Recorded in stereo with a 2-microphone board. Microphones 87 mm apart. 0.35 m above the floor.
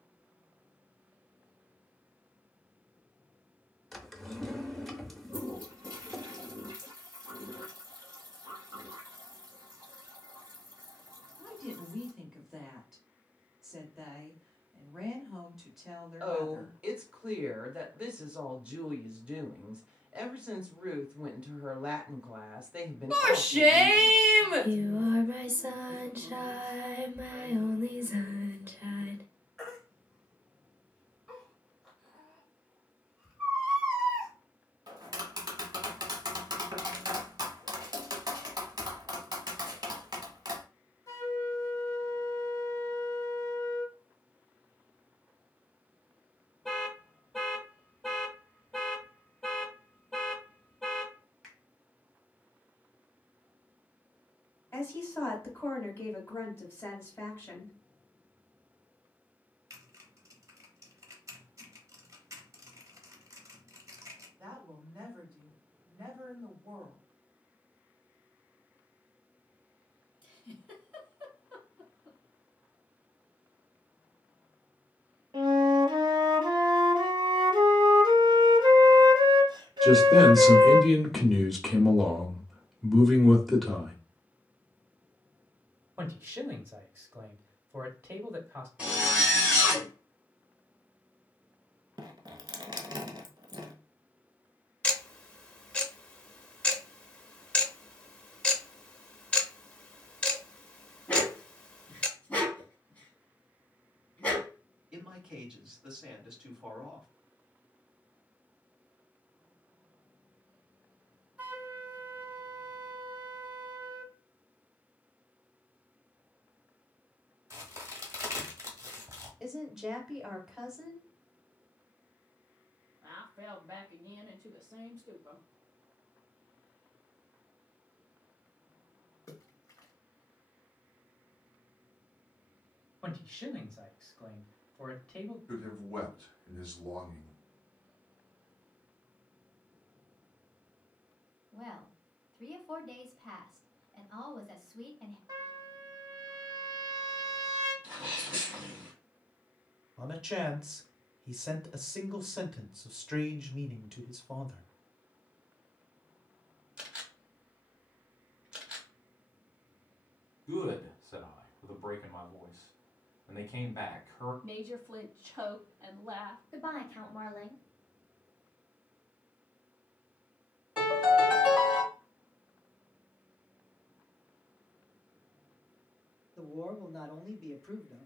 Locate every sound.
3.9 s a drawer: centre (ahead or behind), 0.5 m
5.2 s a toilet flushing: 40° right (ahead or behind), 1.9 m
11.4 s a woman speaking: 5° right (ahead or behind), 0.9 m
16.2 s a woman speaking: 15° right (ahead or behind), 1.0 m
23.1 s a shout: 10° right (ahead or behind), 0.9 m
24.4 s singing: 25° right (ahead or behind), 0.6 m
29.6 s a baby crying: 5° right (ahead or behind), 2.5 m
34.9 s tapping: 55° right (ahead or behind), 0.9 m
41.1 s a flute: 40° left (ahead or behind), 0.6 m
46.6 s an alarm: 5° left (ahead or behind), 0.7 m
51.4 s a finger snap: 5° left (ahead or behind), 1.5 m
54.7 s a woman speaking: 30° left (ahead or behind), 1.4 m
59.7 s typing on a keyboard: 40° right (ahead or behind), 0.9 m
64.4 s a woman speaking: 20° right (ahead or behind), 2.5 m
70.2 s a giggle: 15° right (ahead or behind), 2.5 m
75.3 s a flute: 70° right (ahead or behind), 0.8 m
79.8 s a man speaking: centre (ahead or behind), 0.9 m
86.0 s a man speaking: 25° right (ahead or behind), 1.1 m
88.8 s a zipper: 20° right (ahead or behind), 1.7 m
92.0 s dripping: 60° right (ahead or behind), 0.9 m
94.8 s ticking: 15° left (ahead or behind), 0.6 m
101.1 s a dog barking: 20° left (ahead or behind), 1.0 m
104.9 s a man speaking: 10° right (ahead or behind), 2 m
111.4 s a flute: 15° right (ahead or behind), 0.7 m
117.5 s a crack: 40° right (ahead or behind), 1.3 m
119.4 s a woman speaking: 5° right (ahead or behind), 1.0 m
123.0 s a woman speaking: 30° right (ahead or behind), 1.7 m
129.3 s a splash: 45° left (ahead or behind), 0.8 m
133.0 s a man speaking: 10° left (ahead or behind), 1.8 m
135.5 s a man speaking: 10° left (ahead or behind), 2 m
141.5 s a woman speaking: 5° right (ahead or behind), 1.5 m
145.3 s a trumpet: 50° right (ahead or behind), 1.1 m
147.8 s a sneeze: 20° right (ahead or behind), 2.5 m
150.0 s a man speaking: 5° right (ahead or behind), 0.9 m
156.8 s a camera shutter: 15° right (ahead or behind), 1.0 m
160.5 s a man speaking: 45° left (ahead or behind), 1.6 m
164.4 s a woman speaking: 30° right (ahead or behind), 2 m
166.5 s a woman speaking: 25° left (ahead or behind), 1.1 m
170.8 s a piano: 15° right (ahead or behind), 2 m
176.4 s a man speaking: 5° left (ahead or behind), 1.0 m